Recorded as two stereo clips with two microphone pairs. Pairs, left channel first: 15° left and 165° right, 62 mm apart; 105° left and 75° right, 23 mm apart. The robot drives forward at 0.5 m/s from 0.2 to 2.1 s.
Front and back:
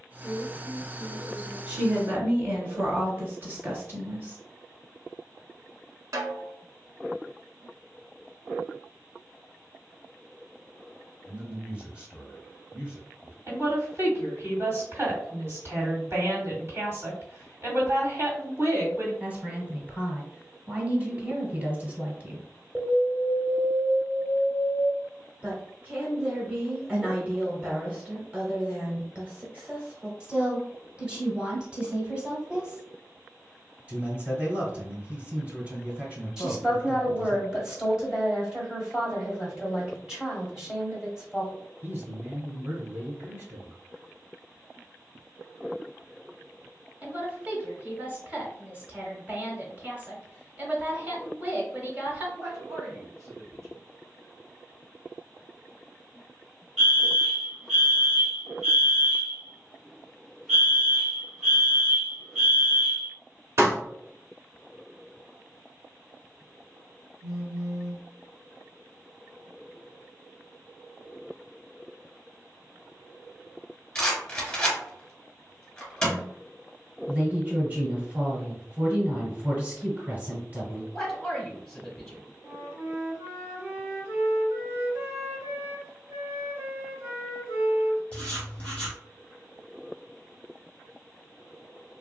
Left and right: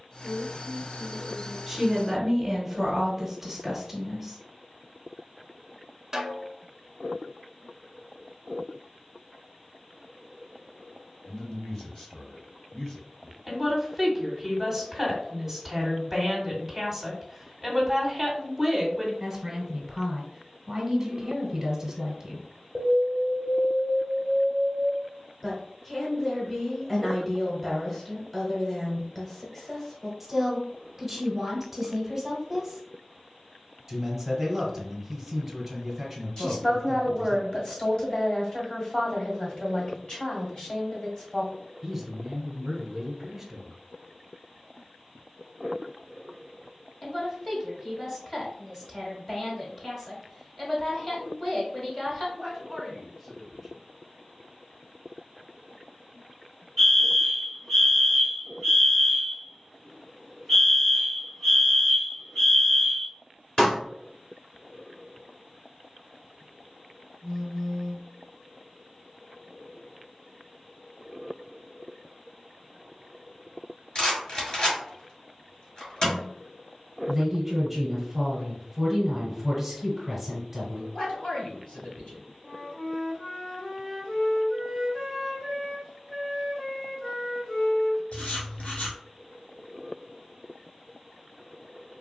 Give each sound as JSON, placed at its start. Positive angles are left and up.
{"t": 0.2, "sound": "a woman speaking", "azimuth_deg": 130, "distance_m": 1.8}
{"t": 1.7, "sound": "a woman speaking", "azimuth_deg": -125, "distance_m": 1.2}
{"t": 6.1, "sound": "a snare drum", "azimuth_deg": -140, "distance_m": 0.6}
{"t": 11.2, "sound": "a man speaking", "azimuth_deg": 135, "distance_m": 1.3}
{"t": 13.5, "sound": "a woman speaking", "azimuth_deg": -175, "distance_m": 1.8}
{"t": 19.2, "sound": "a woman speaking", "azimuth_deg": -135, "distance_m": 1.0}
{"t": 22.8, "sound": "an alarm", "azimuth_deg": 125, "distance_m": 0.6}
{"t": 25.4, "sound": "a woman speaking", "azimuth_deg": 170, "distance_m": 0.9}
{"t": 30.2, "sound": "a woman speaking", "azimuth_deg": -140, "distance_m": 1.1}
{"t": 33.9, "sound": "a man speaking", "azimuth_deg": -155, "distance_m": 1.1}
{"t": 36.4, "sound": "a woman speaking", "azimuth_deg": 120, "distance_m": 1.2}
{"t": 41.8, "sound": "a man speaking", "azimuth_deg": -150, "distance_m": 1.3}
{"t": 47.0, "sound": "a woman speaking", "azimuth_deg": 155, "distance_m": 1.2}
{"t": 52.4, "sound": "a man speaking", "azimuth_deg": -170, "distance_m": 1.5}
{"t": 56.8, "sound": "a fire alarm", "azimuth_deg": 100, "distance_m": 1.9}
{"t": 63.6, "sound": "a pop", "azimuth_deg": 155, "distance_m": 1.7}
{"t": 67.2, "sound": "a phone buzzing", "azimuth_deg": -165, "distance_m": 1.0}
{"t": 74.0, "sound": "a rattle", "azimuth_deg": 85, "distance_m": 1.5}
{"t": 77.1, "sound": "a woman speaking", "azimuth_deg": -135, "distance_m": 1.0}
{"t": 80.9, "sound": "a man speaking", "azimuth_deg": 90, "distance_m": 1.2}
{"t": 82.4, "sound": "a flute", "azimuth_deg": 160, "distance_m": 1.8}
{"t": 88.1, "sound": "writing", "azimuth_deg": 90, "distance_m": 1.4}